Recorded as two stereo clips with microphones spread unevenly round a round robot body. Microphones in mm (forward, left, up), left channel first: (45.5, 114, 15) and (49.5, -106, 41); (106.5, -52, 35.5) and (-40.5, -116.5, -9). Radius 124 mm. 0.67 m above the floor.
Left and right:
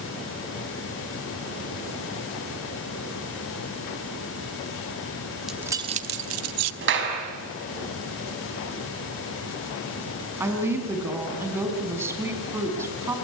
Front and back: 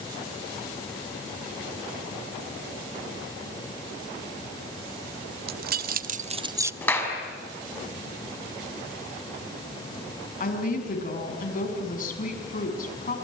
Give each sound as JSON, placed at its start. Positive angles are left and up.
{"t": 5.5, "sound": "keys jangling", "azimuth_deg": 180, "distance_m": 1.2}
{"t": 6.8, "sound": "a clap", "azimuth_deg": -55, "distance_m": 6.0}
{"t": 10.4, "sound": "a woman speaking", "azimuth_deg": -10, "distance_m": 6.0}